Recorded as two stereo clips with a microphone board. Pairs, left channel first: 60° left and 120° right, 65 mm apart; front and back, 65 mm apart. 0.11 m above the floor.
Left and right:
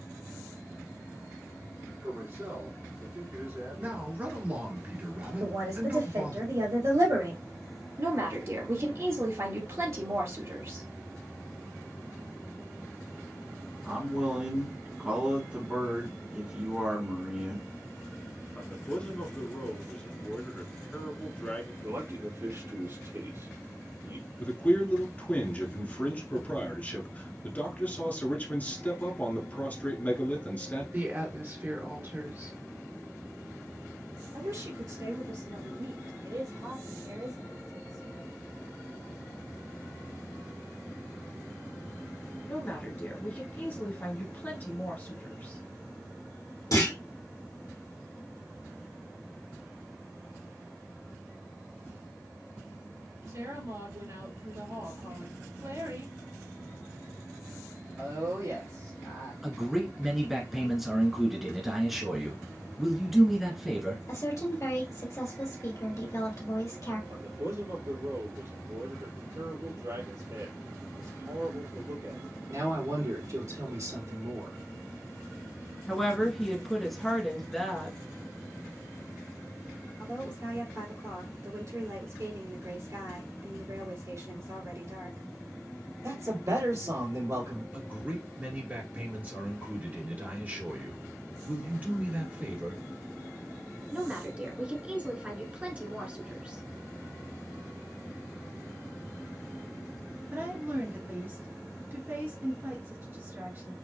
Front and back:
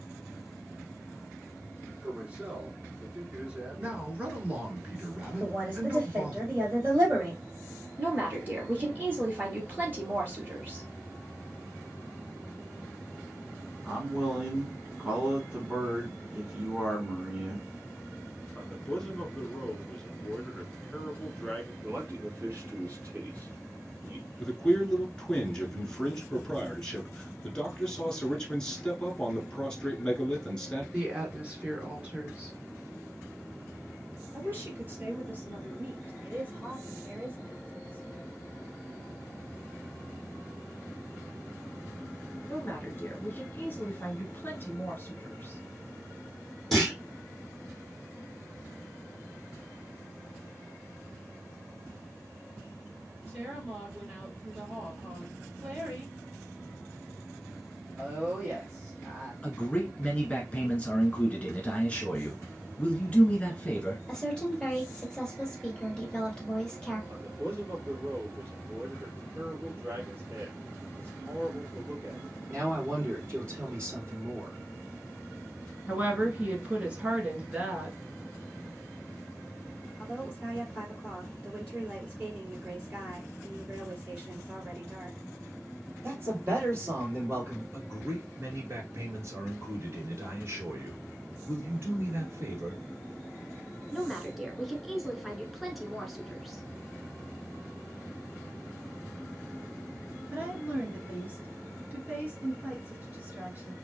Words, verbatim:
Now, run along, Peter Rabbit. One is the defender, the other the liberator. No matter, dear. We can easily find you plenty more suitors. I'm willing. Call it the bird if you are, Maria. On the bosom of the robe was embroidered a terrible dragon collecting the fish to his taste. With a queer little twinge of infringed proprietorship, the doctor saw Sir Richmond step up on the prostrate megalith and stand. The atmosphere alters. I wish you could stay with us another week. It is hot in here, isn't it? No matter, dear. We can easily find you plenty more suitors. Sarah Maud went out through the hall calling, Clary. Oh, yes. Uh, a great many back payments are included in it, I assure you. Will you do me that favor? A certain very successful speaker developed a voice character. On the bosom of the robe was embroidered a terrible dragon's head, as horrible to look at. Now I wonder if you'll tell me something more. However, he had put his heart into that. Although it was now yet five o'clock, the wintry light was fading in the gray sky, and the railway station was already dark. That's a better song than Welcome. A great many back payments are included in it, I assure you. Will you do me that favor? No matter, dear. We can easily find you plenty more suitors. But I have learned, at least, to face and fight such distraction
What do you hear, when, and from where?
2.0 s a man speaking: 125° right, 1.6 m
3.8 s a man speaking: 135° right, 1.7 m
5.4 s a woman speaking: 125° right, 3 m
8.0 s a woman speaking: 130° right, 2.5 m
13.8 s a man speaking: 140° right, 1.6 m
18.6 s a man speaking: 55° left, 1.1 m
21.8 s a man speaking: 135° right, 2.5 m
24.4 s a man speaking: 60° left, 1.1 m
30.9 s a woman speaking: 125° right, 1.7 m
34.3 s a woman speaking: 130° right, 2 m
36.2 s a woman speaking: 125° right, 2.5 m
42.5 s a woman speaking: 20° left, 1.5 m
46.7 s a clunk: 90° left, 1.9 m
53.3 s a woman speaking: 125° right, 2.5 m
58.0 s a woman speaking: 125° right, 3 m
59.4 s a man speaking: 40° right, 1.5 m
64.1 s a woman speaking: 75° left, 2.5 m
67.1 s a man speaking: 135° right, 2.5 m
72.5 s a man speaking: 135° right, 3 m
75.9 s a woman speaking: 145° left, 1.3 m
80.0 s a woman speaking: 130° right, 3 m
86.0 s a man speaking: 140° right, 3 m
87.7 s a man speaking: 170° right, 1.8 m
93.9 s a woman speaking: 95° right, 1.1 m
100.3 s a woman speaking: 140° right, 1.8 m